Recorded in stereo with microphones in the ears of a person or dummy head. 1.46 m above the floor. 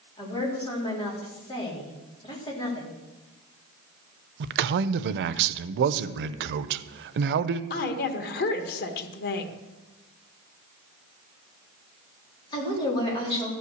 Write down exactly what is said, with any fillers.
A word was on my mouth to say, but I said nothing. What kind of an accident was it, Redcoat? And how did... I never heard of such a thing. I wonder where I shall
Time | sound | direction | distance
0.2 | a woman speaking | 25° left (ahead or behind) | 4 m
4.4 | a man speaking | 65° right (ahead or behind) | 0.6 m
7.7 | a woman speaking | 60° left (ahead or behind) | 1.5 m
12.5 | a woman speaking | 25° left (ahead or behind) | 4 m